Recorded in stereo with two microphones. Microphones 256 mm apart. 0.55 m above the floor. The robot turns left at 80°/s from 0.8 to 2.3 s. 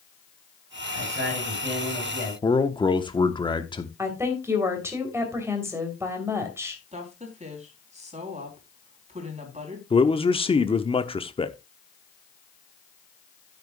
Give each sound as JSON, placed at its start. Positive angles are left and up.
{"t": 0.9, "sound": "a man speaking", "azimuth_deg": -115, "distance_m": 7.0}
{"t": 2.4, "sound": "a man speaking", "side_deg": 20, "distance_m": 1.1}
{"t": 4.0, "sound": "a woman speaking", "side_deg": -10, "distance_m": 3.0}
{"t": 6.9, "sound": "a woman speaking", "side_deg": -25, "distance_m": 4.0}
{"t": 9.9, "sound": "a man speaking", "side_deg": 20, "distance_m": 0.9}